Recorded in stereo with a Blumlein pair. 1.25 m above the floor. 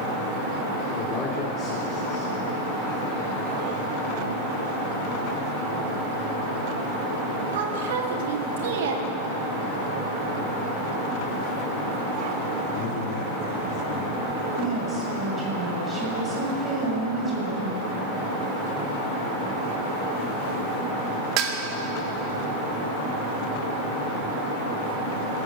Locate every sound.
1.0 s a man speaking: 25° left, 3 m
7.5 s a woman speaking: 55° right, 2.5 m
12.7 s a man speaking: 40° left, 2.5 m
14.4 s a woman speaking: 20° right, 6.5 m
21.4 s dishes clattering: 40° right, 1.7 m